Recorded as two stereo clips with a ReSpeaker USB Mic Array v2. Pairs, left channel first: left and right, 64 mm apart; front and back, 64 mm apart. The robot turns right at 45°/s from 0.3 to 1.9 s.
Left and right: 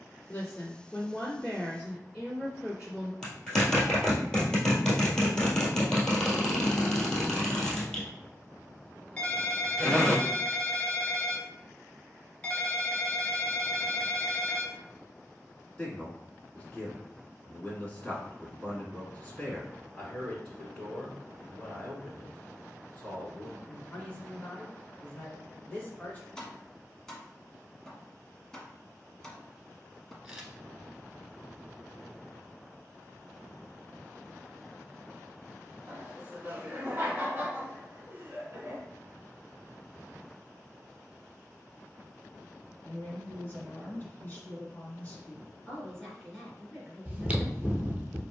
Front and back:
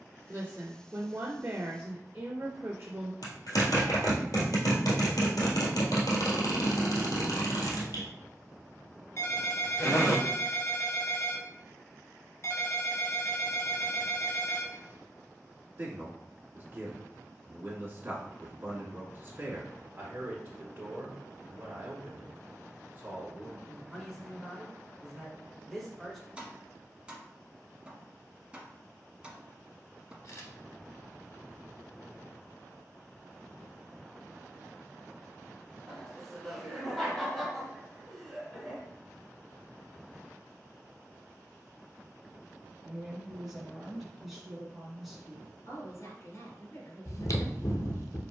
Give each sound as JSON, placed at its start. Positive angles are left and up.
{"t": 0.3, "sound": "a woman speaking", "azimuth_deg": 115, "distance_m": 1.8}
{"t": 3.2, "sound": "a zipper", "azimuth_deg": 10, "distance_m": 1.8}
{"t": 9.2, "sound": "a ringtone", "azimuth_deg": 25, "distance_m": 1.3}
{"t": 15.8, "sound": "a man speaking", "azimuth_deg": 155, "distance_m": 1.9}
{"t": 19.9, "sound": "a man speaking", "azimuth_deg": 160, "distance_m": 1.6}
{"t": 23.7, "sound": "a man speaking", "azimuth_deg": 85, "distance_m": 1.4}
{"t": 26.4, "sound": "tapping", "azimuth_deg": 150, "distance_m": 1.1}
{"t": 30.2, "sound": "a camera shutter", "azimuth_deg": -10, "distance_m": 1.2}
{"t": 35.9, "sound": "laughter", "azimuth_deg": -85, "distance_m": 1.6}
{"t": 42.8, "sound": "a woman speaking", "azimuth_deg": 95, "distance_m": 1.6}
{"t": 45.6, "sound": "a woman speaking", "azimuth_deg": 15, "distance_m": 1.8}
{"t": 47.0, "sound": "chewing", "azimuth_deg": -20, "distance_m": 0.7}